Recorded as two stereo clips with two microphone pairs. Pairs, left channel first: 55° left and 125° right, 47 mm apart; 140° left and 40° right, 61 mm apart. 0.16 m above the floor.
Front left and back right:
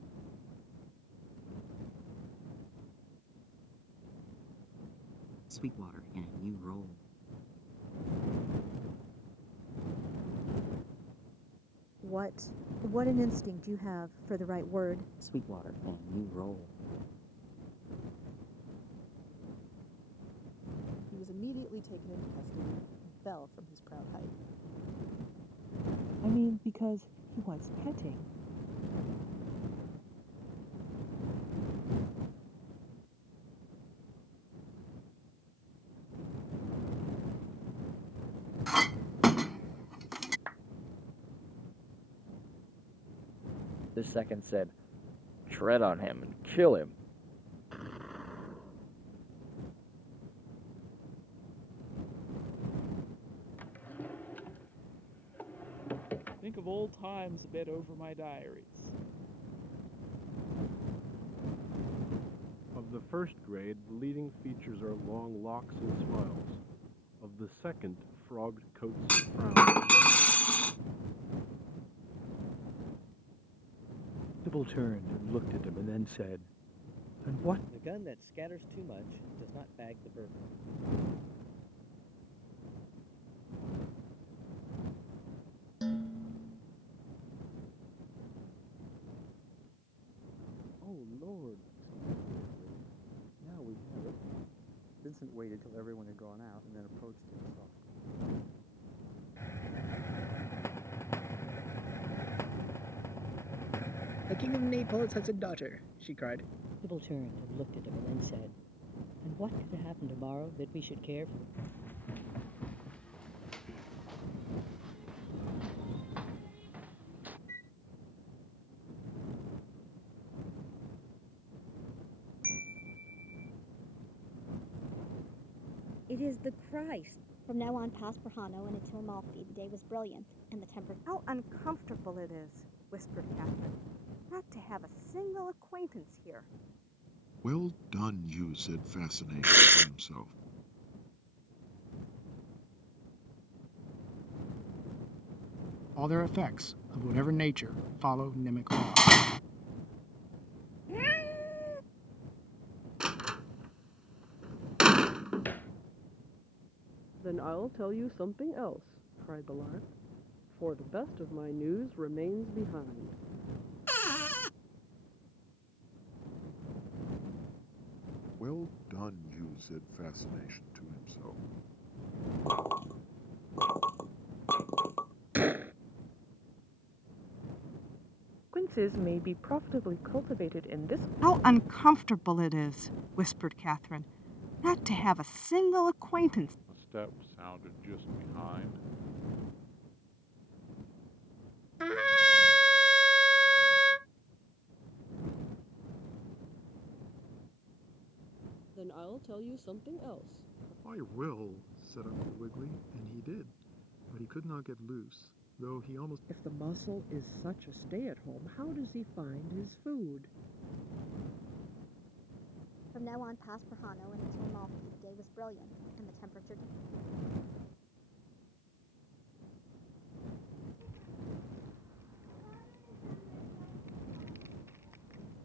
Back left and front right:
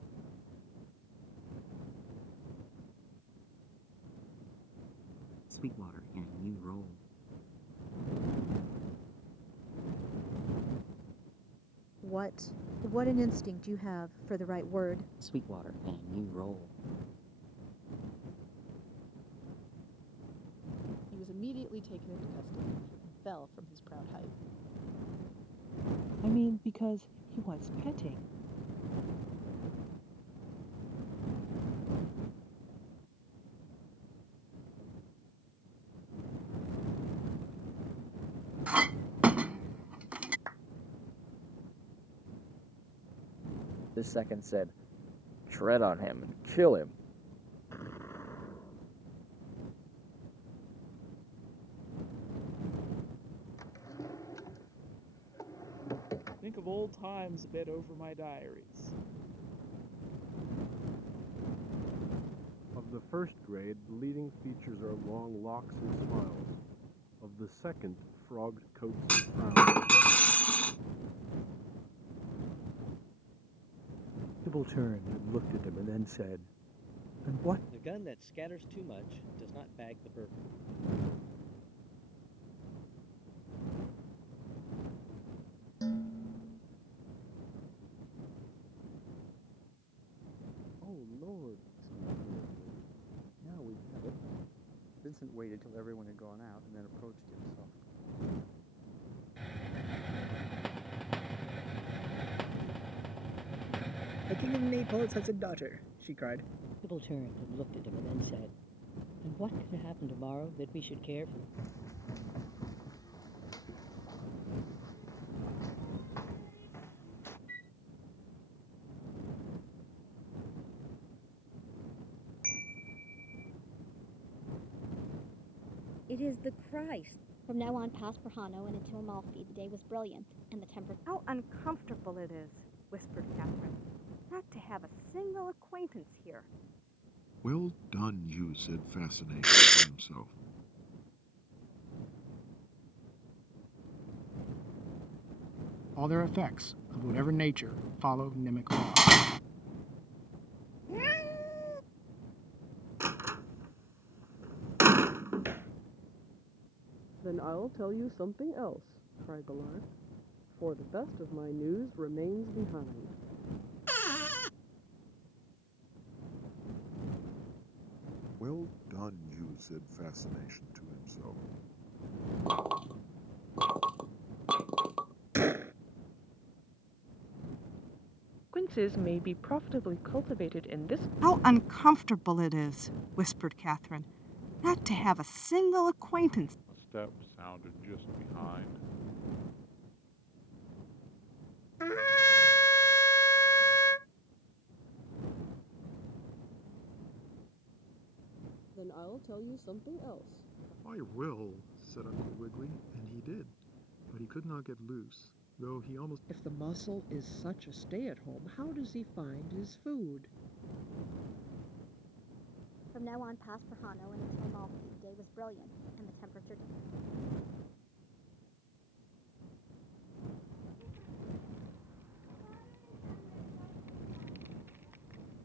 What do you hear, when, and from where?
5.5 s a man speaking: 150° left
12.0 s a woman speaking: 145° right
15.2 s a man speaking: 40° left
21.1 s a woman speaking: 65° left
26.2 s a woman speaking: 145° right
38.7 s a clink: 35° right
40.5 s a clap: 70° right
44.0 s a man speaking: 75° right
47.7 s an explosion: 155° left
53.6 s a drawer: 110° left
56.4 s a woman speaking: 80° right
62.8 s a man speaking: 70° right
69.1 s a clunk: 85° left
74.5 s a man speaking: straight ahead
77.7 s a man speaking: 145° right
85.8 s dishes clattering: 160° left
90.8 s a man speaking: 75° right
95.0 s a man speaking: 120° right
99.4 s a hiss: 50° left
104.3 s a man speaking: straight ahead
106.8 s a man speaking: 160° right
111.5 s running footsteps: 100° left; by 117.4 s 170° right
117.5 s a flute: 75° left
122.4 s a chime: 165° right
126.1 s a woman speaking: 160° right
127.5 s a woman speaking: 25° left
131.1 s a woman speaking: 105° right
137.4 s a man speaking: 170° left
139.4 s tearing paper: 140° right
146.0 s a man speaking: 65° right
148.7 s a door slam: 20° left
150.9 s a cat meowing: 100° left
153.0 s a door slam: 50° right
155.4 s a thud: 10° left
157.2 s a woman speaking: 55° right
163.9 s a cupboard door: 85° left
168.4 s a man speaking: straight ahead
172.5 s knocking: 30° left
175.3 s a gunshot: 80° right
178.5 s a woman speaking: 145° right
181.2 s a woman speaking: 60° left
186.7 s a man speaking: 165° right
191.8 s a trumpet: 170° left
198.8 s a woman speaking: 150° left
200.8 s a man speaking: 160° right
206.3 s a woman speaking: 135° right
212.9 s a woman speaking: 85° left
220.8 s a child speaking: 95° right